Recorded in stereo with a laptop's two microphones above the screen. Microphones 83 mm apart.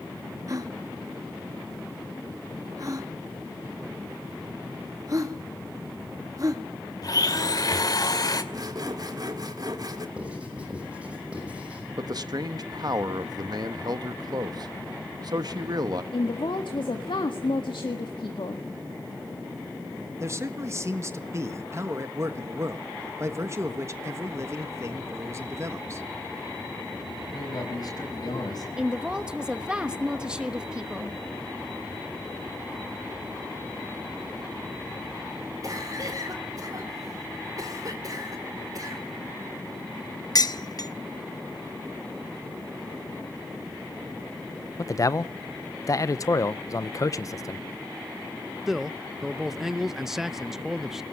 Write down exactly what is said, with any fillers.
But the strange power of the man held her close, so she realized... In the vault was a vast multitude of people. There certainly seems to be a power at work in the world, by virtue of which every living thing grows and develops. In the vault was a vast multitude of people. What the devil? That editorial was on the coaching system. Still, though both Angles and Saxons called themselves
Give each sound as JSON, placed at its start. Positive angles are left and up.
{"t": 0.5, "sound": "a gasp", "side_deg": -45, "distance_m": 2.0}
{"t": 7.0, "sound": "a blender", "side_deg": 50, "distance_m": 2.0}
{"t": 8.5, "sound": "sawing", "side_deg": -50, "distance_m": 1.8}
{"t": 10.2, "sound": "writing", "side_deg": -15, "distance_m": 6.0}
{"t": 12.0, "sound": "a man speaking", "side_deg": -55, "distance_m": 1.1}
{"t": 16.1, "sound": "a woman speaking", "side_deg": 80, "distance_m": 1.8}
{"t": 20.2, "sound": "a man speaking", "side_deg": -35, "distance_m": 1.3}
{"t": 27.2, "sound": "a man speaking", "side_deg": 55, "distance_m": 5.5}
{"t": 28.8, "sound": "a woman speaking", "side_deg": -10, "distance_m": 1.0}
{"t": 35.6, "sound": "a cough", "side_deg": -45, "distance_m": 4.0}
{"t": 40.4, "sound": "dishes clattering", "side_deg": 50, "distance_m": 0.9}
{"t": 44.8, "sound": "a man speaking", "side_deg": 45, "distance_m": 0.7}
{"t": 48.7, "sound": "a man speaking", "side_deg": -5, "distance_m": 0.8}